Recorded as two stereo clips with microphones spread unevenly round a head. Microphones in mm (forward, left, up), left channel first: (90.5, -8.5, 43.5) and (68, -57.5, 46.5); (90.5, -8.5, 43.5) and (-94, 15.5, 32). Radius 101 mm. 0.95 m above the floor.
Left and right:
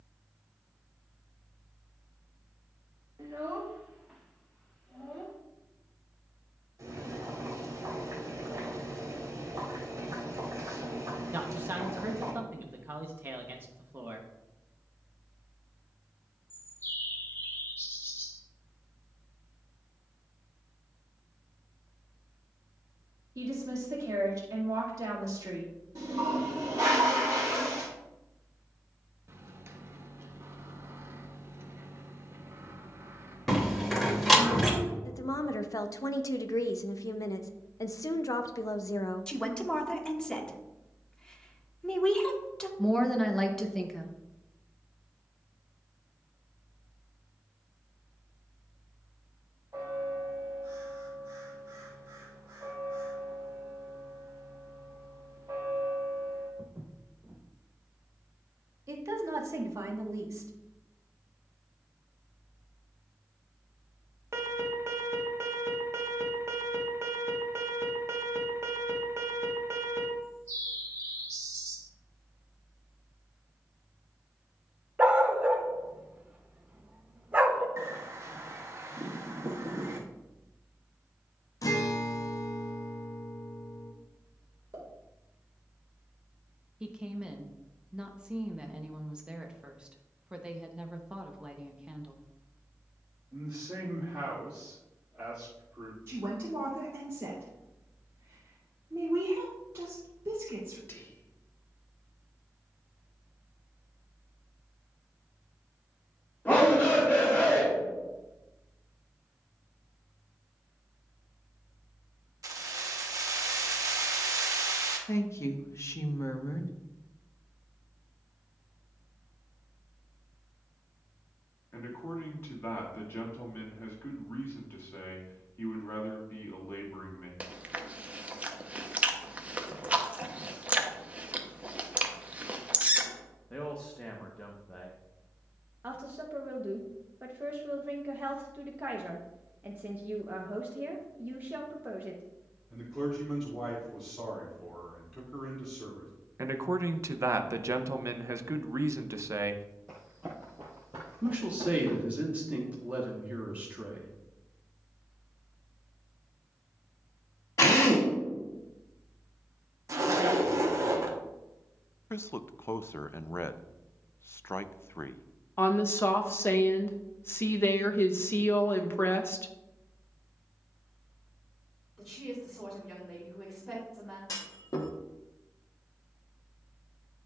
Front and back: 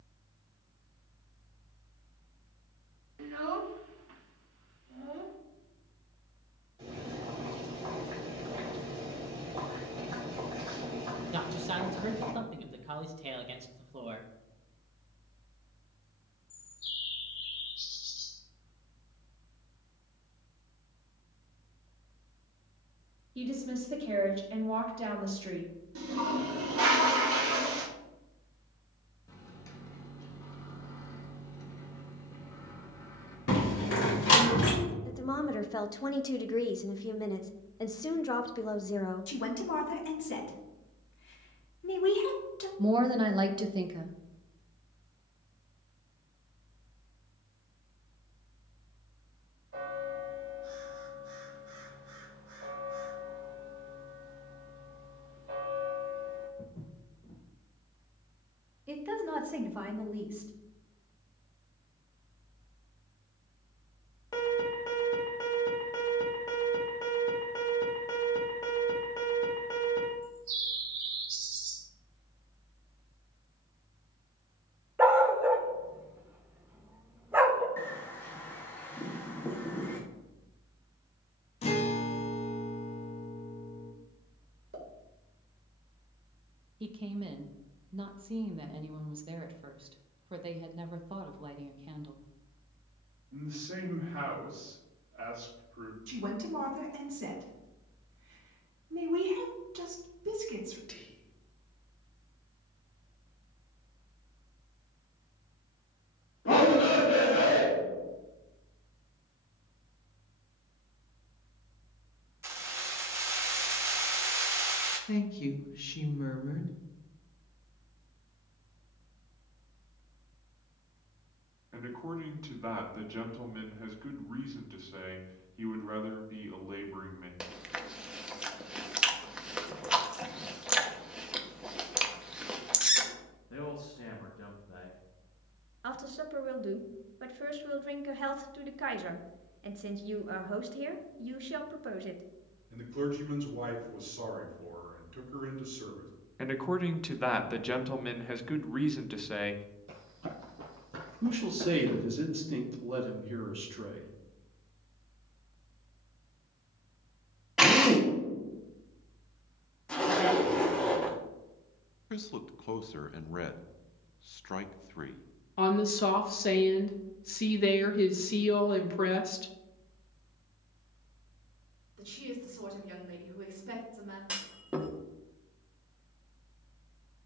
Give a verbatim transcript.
Doctor Silence hurled the thumping of the collie's tail against the floor. He dismissed the carriage and walked down the street. The thermometer fell twenty-two degrees in a few minutes and soon dropped below zero. She went to Martha and said, "May we have t- more than I like to think of." It does not signify in the least. He came in, not seeing that anyone was there at first, for they had never thought of lighting a candle. "In the same house?" asked Prue. She went to Martha and said, "May we have just biscuits for tea?" "Thank you," she murmured. And according to that the gentleman has good reason to say he would rather be a labouring man. They all stammer, don't they? After supper will do, but first we'll drink a health to the Kaiser, and since you are host here, you shall propose it. And the clergyman's wife was sorry for her, and took her into service. And according to that the gentleman has good reason to say, who shall say that his instinct led him here astray? Chris looked closer and read, strike three. On the soft sand, see there his seal impressed. That she is the sort of young lady who expects a man...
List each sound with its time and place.
3.2 s a child speaking: 175° right, 0.6 m; by 5.4 s 145° left, 1.6 m
6.8 s boiling: 125° right, 2.5 m
11.3 s a man speaking: 150° right, 0.9 m
16.5 s a bird: 20° left, 1.3 m
23.4 s a woman speaking: 125° right, 2 m
25.9 s a toilet flushing: 175° right, 1.5 m
29.3 s a microwave: 80° right, 1.2 m
33.5 s a door slam: 20° right, 3 m
35.0 s a woman speaking: 65° left, 0.6 m
39.3 s a woman speaking: 5° right, 1.6 m
42.8 s a woman speaking: 140° left, 0.6 m
49.7 s a bell: 165° right, 3 m
56.6 s footsteps: 55° right, 2.5 m
58.9 s a woman speaking: 110° right, 1.3 m
64.3 s an alarm: 80° right, 1.4 m
70.2 s a bird: 175° right, 3 m
75.0 s a dog barking: 110° right, 0.6 m
77.8 s a bird: 85° right, 1.9 m
81.6 s a guitar: 50° left, 0.8 m
84.7 s a pop: 145° right, 1.9 m
86.8 s a woman speaking: straight behind, 0.7 m
93.3 s a man speaking: 170° left, 2.5 m
96.1 s a woman speaking: 170° right, 2.5 m
100.9 s whispering: 80° left, 1.2 m
106.5 s a shout: 5° left, 3 m
112.4 s keys jangling: 110° right, 1.2 m
115.1 s a woman speaking: 35° left, 1.1 m
121.7 s a man speaking: 105° left, 1.5 m
127.4 s chewing: 120° right, 0.8 m
133.5 s a man speaking: 5° right, 1.1 m
135.8 s a woman speaking: straight behind, 0.8 m
142.7 s a man speaking: 155° left, 2.5 m
146.4 s a man speaking: 95° right, 0.7 m
149.9 s running footsteps: 155° left, 1.6 m; by 152.0 s 145° right, 3.5 m
151.2 s a man speaking: 165° right, 1.0 m
157.6 s a drill: 85° left, 1.5 m
159.9 s a zipper: 90° right, 1.2 m
162.1 s a man speaking: 25° left, 0.5 m
165.6 s a woman speaking: 30° left, 1.0 m
172.0 s a woman speaking: 155° left, 3 m
174.3 s a clunk: 90° left, 1.0 m